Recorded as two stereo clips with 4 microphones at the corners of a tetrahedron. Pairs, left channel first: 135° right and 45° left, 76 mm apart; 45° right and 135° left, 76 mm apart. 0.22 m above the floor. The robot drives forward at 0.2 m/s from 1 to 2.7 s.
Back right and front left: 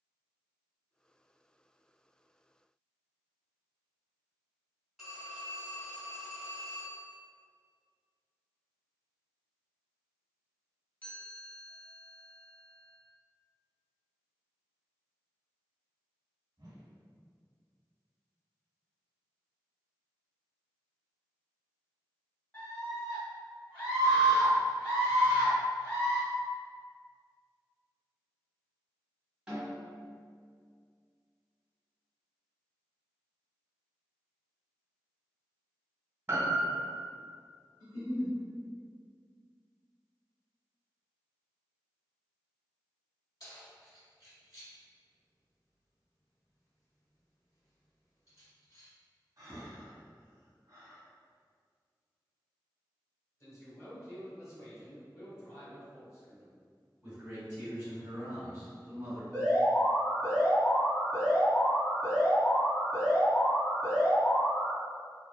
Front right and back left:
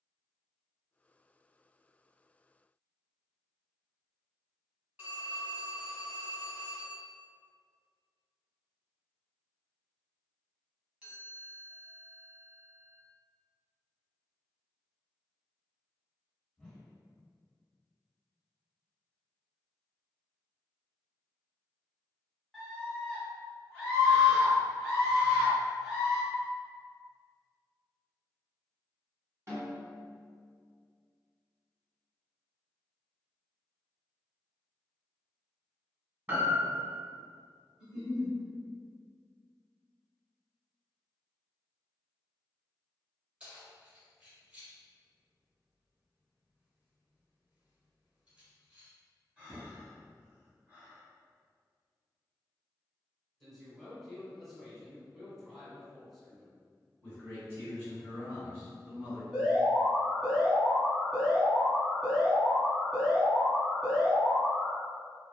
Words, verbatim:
Since you won't yield the persuasion, we'll try on a false canoe. With great tears in her eyes, the mother...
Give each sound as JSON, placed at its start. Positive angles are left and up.
{"t": 5.0, "sound": "a phone ringing", "azimuth_deg": 130, "distance_m": 1.0}
{"t": 11.0, "sound": "a chime", "azimuth_deg": -170, "distance_m": 0.9}
{"t": 16.6, "sound": "a whoosh", "azimuth_deg": 45, "distance_m": 0.7}
{"t": 22.5, "sound": "a scream", "azimuth_deg": -160, "distance_m": 1.1}
{"t": 29.5, "sound": "a snare drum", "azimuth_deg": 120, "distance_m": 1.2}
{"t": 36.3, "sound": "a piano", "azimuth_deg": 85, "distance_m": 0.6}
{"t": 37.8, "sound": "a giggle", "azimuth_deg": -150, "distance_m": 1.4}
{"t": 43.4, "sound": "keys jangling", "azimuth_deg": -155, "distance_m": 1.1}
{"t": 49.4, "sound": "breathing", "azimuth_deg": 75, "distance_m": 1.3}
{"t": 53.4, "sound": "a man speaking", "azimuth_deg": -135, "distance_m": 1.1}
{"t": 57.0, "sound": "a man speaking", "azimuth_deg": 110, "distance_m": 1.7}
{"t": 59.3, "sound": "an alarm", "azimuth_deg": -170, "distance_m": 1.5}